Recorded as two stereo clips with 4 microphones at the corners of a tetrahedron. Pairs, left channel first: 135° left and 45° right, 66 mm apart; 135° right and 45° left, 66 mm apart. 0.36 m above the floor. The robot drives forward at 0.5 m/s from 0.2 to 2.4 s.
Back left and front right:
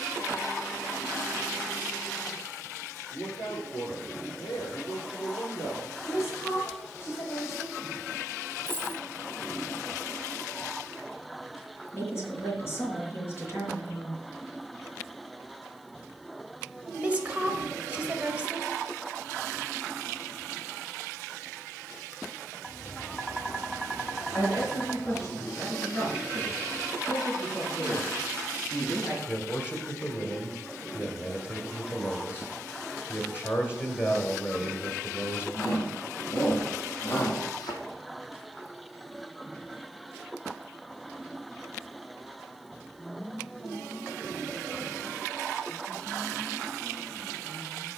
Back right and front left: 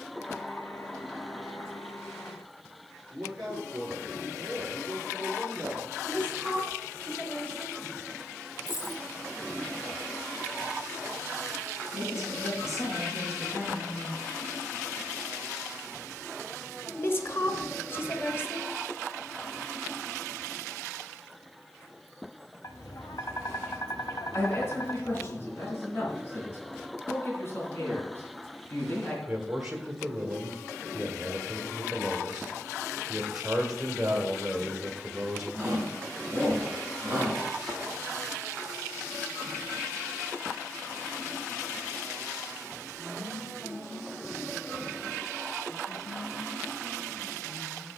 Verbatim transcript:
Look out for it. There, he goes to the window. Let's talk to the window. Miss Cobb, she said Rosie. I have asked you questions and I did not. What did you talk here? You have worshipped with the women, you have meditated with the lotus, you have charged in battle already with the rose of God.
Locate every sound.
3.1 s a man speaking: 140° left, 5.5 m
6.1 s a woman speaking: 160° left, 1.5 m
8.7 s a dropped coin: 100° right, 1.5 m
11.9 s a woman speaking: 175° right, 3.5 m
17.0 s a woman speaking: 105° right, 1.4 m
22.6 s tapping: 145° right, 0.8 m
24.3 s a man speaking: 175° left, 3.5 m
29.3 s a man speaking: 115° left, 1.5 m
35.5 s a shout: 110° left, 5.5 m
37.6 s a thud: 135° left, 1.8 m
43.0 s a woman speaking: 150° right, 4 m